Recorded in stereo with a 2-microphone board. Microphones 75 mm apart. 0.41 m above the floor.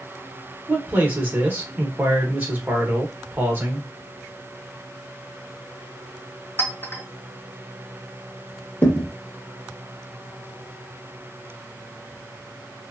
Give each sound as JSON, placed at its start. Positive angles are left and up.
{"t": 0.7, "sound": "a man speaking", "side_deg": -25, "distance_m": 0.8}
{"t": 6.6, "sound": "a clink", "side_deg": 35, "distance_m": 1.3}
{"t": 8.8, "sound": "a thud", "side_deg": 30, "distance_m": 0.5}